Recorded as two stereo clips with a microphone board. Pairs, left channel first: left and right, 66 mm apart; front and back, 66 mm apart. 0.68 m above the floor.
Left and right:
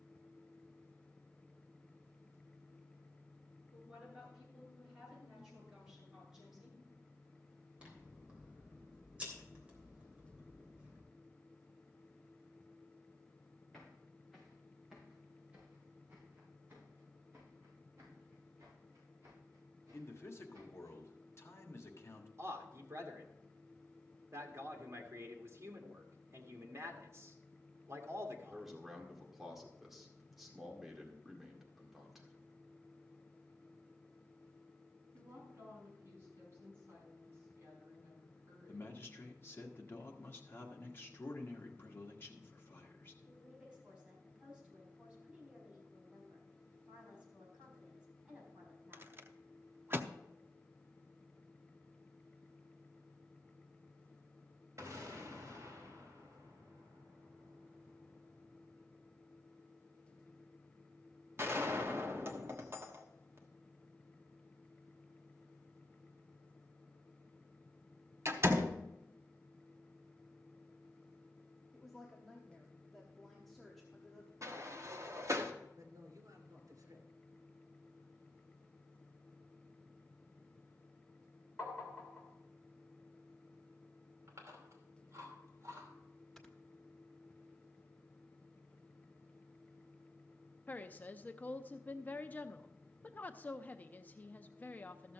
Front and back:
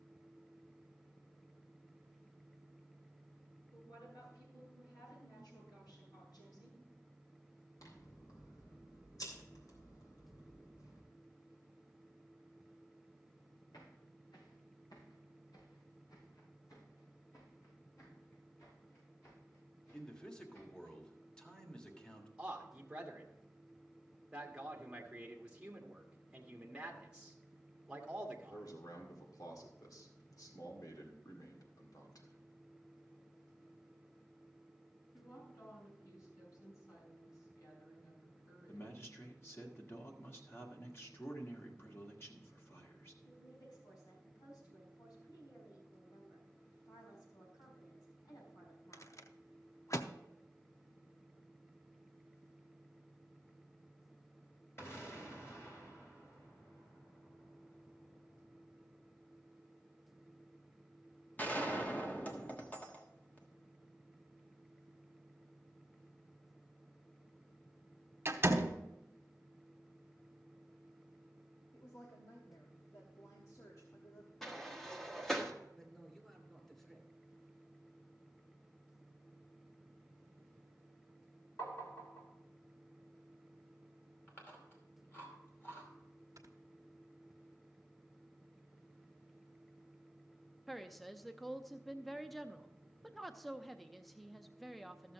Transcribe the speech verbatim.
But what about people who have a natural gumption heart, Josie? In the physical world, time is accounted. Ah, ye brethren, that God whom I created was human work and human madness, like all the gods. There was a round of applause at this. The small maiden remained undaunted. He walked on a few steps in silence, gathering up courage. The magistrate said the dog must have an extraordinary predilection for fires. The prefix force left opposed to it, a force pretty nearly equal in number, far less full of confidence and a far less power. Like a nightmare, that blind search under the... But no, you are not afraid. Perry says the colds have been very general, but not so heavy as he has very often noticed.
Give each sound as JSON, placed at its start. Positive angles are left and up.
{"t": 3.7, "sound": "a woman speaking", "azimuth_deg": -10, "distance_m": 7.0}
{"t": 7.8, "sound": "scissors", "azimuth_deg": -20, "distance_m": 3.0}
{"t": 13.7, "sound": "footsteps", "azimuth_deg": 5, "distance_m": 4.0}
{"t": 19.9, "sound": "a man speaking", "azimuth_deg": 70, "distance_m": 1.6}
{"t": 22.4, "sound": "a man speaking", "azimuth_deg": -100, "distance_m": 1.4}
{"t": 28.5, "sound": "a man speaking", "azimuth_deg": -5, "distance_m": 1.8}
{"t": 35.1, "sound": "a woman speaking", "azimuth_deg": -35, "distance_m": 5.5}
{"t": 38.7, "sound": "a man speaking", "azimuth_deg": 40, "distance_m": 1.8}
{"t": 43.2, "sound": "a woman speaking", "azimuth_deg": -15, "distance_m": 4.5}
{"t": 48.9, "sound": "a rattle", "azimuth_deg": -35, "distance_m": 0.7}
{"t": 54.8, "sound": "an explosion", "azimuth_deg": -50, "distance_m": 3.5}
{"t": 61.4, "sound": "a gunshot", "azimuth_deg": -55, "distance_m": 1.3}
{"t": 68.2, "sound": "a door slam", "azimuth_deg": -130, "distance_m": 1.2}
{"t": 71.7, "sound": "a woman speaking", "azimuth_deg": 0, "distance_m": 1.3}
{"t": 74.4, "sound": "a sliding door", "azimuth_deg": -85, "distance_m": 1.1}
{"t": 75.8, "sound": "a man speaking", "azimuth_deg": -85, "distance_m": 2.5}
{"t": 81.6, "sound": "tapping", "azimuth_deg": 30, "distance_m": 3.0}
{"t": 84.3, "sound": "chewing", "azimuth_deg": -50, "distance_m": 2.5}
{"t": 86.4, "sound": "snoring", "azimuth_deg": 175, "distance_m": 1.2}
{"t": 90.7, "sound": "a woman speaking", "azimuth_deg": 85, "distance_m": 0.5}